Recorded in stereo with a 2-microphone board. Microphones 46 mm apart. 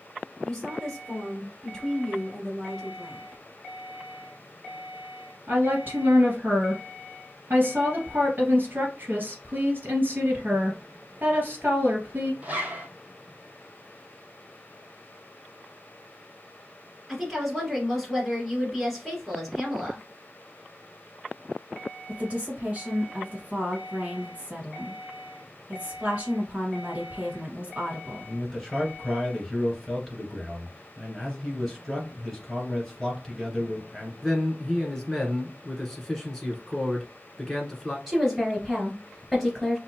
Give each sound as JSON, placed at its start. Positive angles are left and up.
{"t": 0.4, "sound": "a woman speaking", "side_deg": 5, "distance_m": 1.5}
{"t": 5.5, "sound": "a woman speaking", "side_deg": -50, "distance_m": 1.9}
{"t": 12.4, "sound": "a zipper", "side_deg": -35, "distance_m": 1.0}
{"t": 17.1, "sound": "a woman speaking", "side_deg": 0, "distance_m": 1.6}
{"t": 22.1, "sound": "a woman speaking", "side_deg": -30, "distance_m": 1.7}
{"t": 28.2, "sound": "a man speaking", "side_deg": 0, "distance_m": 2.0}
{"t": 34.2, "sound": "a man speaking", "side_deg": 10, "distance_m": 1.2}
{"t": 38.1, "sound": "a woman speaking", "side_deg": 0, "distance_m": 2.0}